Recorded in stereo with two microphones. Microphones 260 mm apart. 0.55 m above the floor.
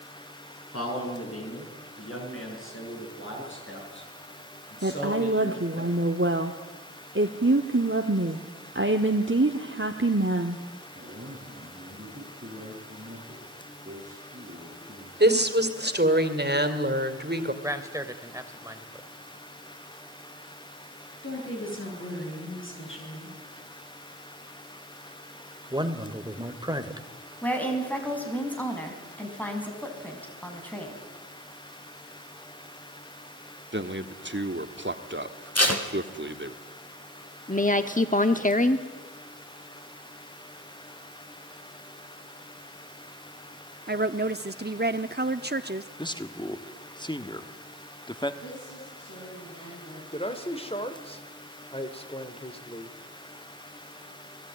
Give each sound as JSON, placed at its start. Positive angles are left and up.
{"t": 0.7, "sound": "a man speaking", "side_deg": 65, "distance_m": 7.0}
{"t": 4.8, "sound": "a woman speaking", "side_deg": -50, "distance_m": 1.3}
{"t": 10.9, "sound": "a man speaking", "side_deg": -30, "distance_m": 8.0}
{"t": 15.2, "sound": "a woman speaking", "side_deg": -40, "distance_m": 2.5}
{"t": 17.6, "sound": "a man speaking", "side_deg": -10, "distance_m": 2.0}
{"t": 21.2, "sound": "a woman speaking", "side_deg": 50, "distance_m": 9.0}
{"t": 25.7, "sound": "a man speaking", "side_deg": -15, "distance_m": 2.0}
{"t": 27.4, "sound": "a woman speaking", "side_deg": 5, "distance_m": 5.0}
{"t": 33.7, "sound": "a man speaking", "side_deg": -45, "distance_m": 1.4}
{"t": 35.5, "sound": "tape being pulled", "side_deg": 75, "distance_m": 2.5}
{"t": 37.5, "sound": "a woman speaking", "side_deg": 30, "distance_m": 1.0}
{"t": 43.9, "sound": "a woman speaking", "side_deg": -40, "distance_m": 0.8}
{"t": 46.0, "sound": "a man speaking", "side_deg": 20, "distance_m": 1.4}
{"t": 48.4, "sound": "a woman speaking", "side_deg": 70, "distance_m": 7.0}
{"t": 50.1, "sound": "a man speaking", "side_deg": 20, "distance_m": 2.5}